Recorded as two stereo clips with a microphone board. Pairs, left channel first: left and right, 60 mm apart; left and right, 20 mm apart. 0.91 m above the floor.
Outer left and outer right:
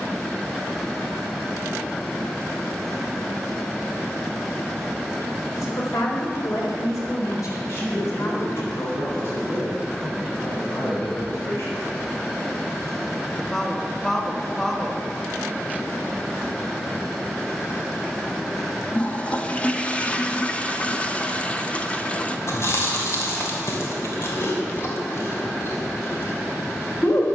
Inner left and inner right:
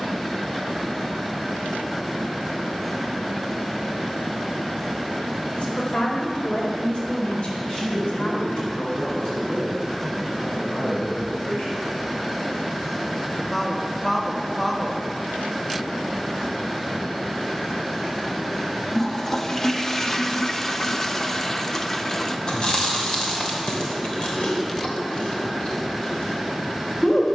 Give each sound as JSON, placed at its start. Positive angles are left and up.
{"t": 5.6, "sound": "a woman speaking", "side_deg": 80, "distance_m": 4.5}
{"t": 7.6, "sound": "a man speaking", "side_deg": 45, "distance_m": 6.5}
{"t": 13.5, "sound": "a woman speaking", "side_deg": 10, "distance_m": 1.8}
{"t": 18.9, "sound": "a toilet flushing", "side_deg": 20, "distance_m": 0.8}
{"t": 22.5, "sound": "chewing", "side_deg": 55, "distance_m": 3.0}